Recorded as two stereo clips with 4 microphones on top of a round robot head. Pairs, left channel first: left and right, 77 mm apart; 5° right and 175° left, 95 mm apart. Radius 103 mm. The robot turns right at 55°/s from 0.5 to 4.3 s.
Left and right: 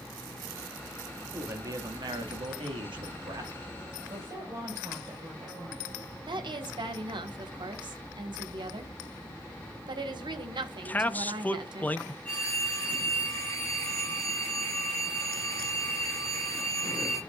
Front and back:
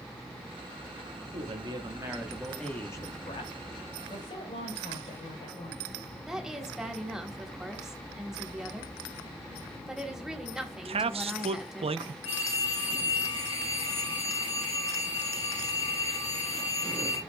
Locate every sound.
1.3 s a man speaking: 155° right, 1.9 m; by 3.6 s 30° right, 1.9 m
4.1 s a woman speaking: 40° right, 5 m; by 5.8 s 25° right, 5 m
6.3 s a woman speaking: 100° right, 1.5 m
10.8 s a man speaking: 160° left, 0.9 m
12.2 s a phone ringing: 10° left, 8 m